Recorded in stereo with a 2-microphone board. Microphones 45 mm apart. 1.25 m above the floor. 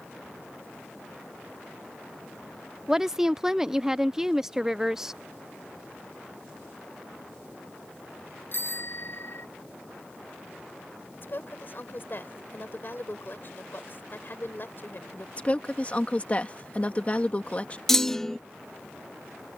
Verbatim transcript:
What is the employment you had in view, Mister Rivers? Spoke of his uncle's death and of the valuable collection of books that had been left to him to look. Spoke of his uncle's death and of the valuable collection.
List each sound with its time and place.
2.9 s a woman speaking: 10° right (ahead or behind)
8.5 s a bicycle bell: 55° left (ahead or behind)
11.2 s a woman speaking: 50° left (ahead or behind)
15.4 s a woman speaking: 30° left (ahead or behind)
17.9 s a clunk: 10° left (ahead or behind)